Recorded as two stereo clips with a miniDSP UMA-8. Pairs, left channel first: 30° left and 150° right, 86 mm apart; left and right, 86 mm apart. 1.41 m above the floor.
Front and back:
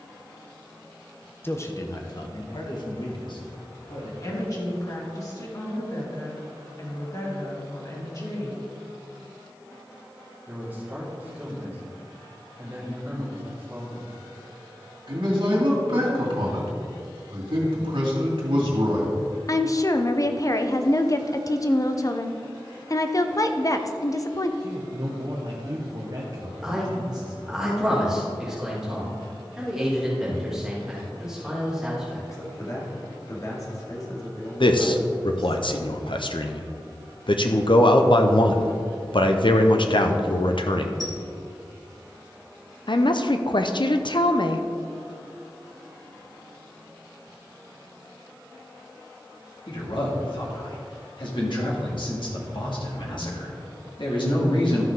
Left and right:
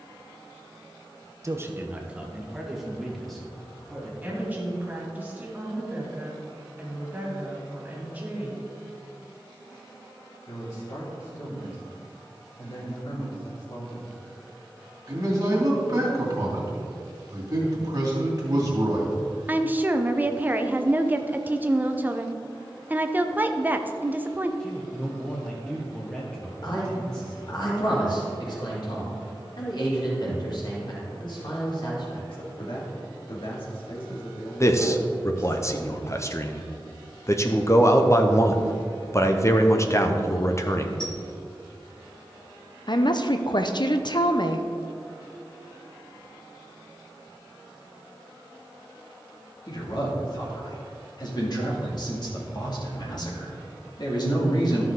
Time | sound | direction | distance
1.4 | a man speaking | 35° right | 0.8 m
4.2 | a woman speaking | 20° right | 2.5 m
10.5 | a man speaking | 135° left | 3 m
15.1 | a man speaking | 135° right | 2 m
19.5 | a woman speaking | 20° right | 0.6 m
24.6 | a man speaking | 170° left | 1.0 m
26.6 | a man speaking | 125° left | 2 m
32.3 | a man speaking | 80° left | 2.5 m
34.6 | a man speaking | 35° left | 0.8 m
41.0 | a squeak | 10° left | 1.2 m
42.9 | a woman speaking | 55° left | 0.6 m
49.7 | a man speaking | 50° left | 2 m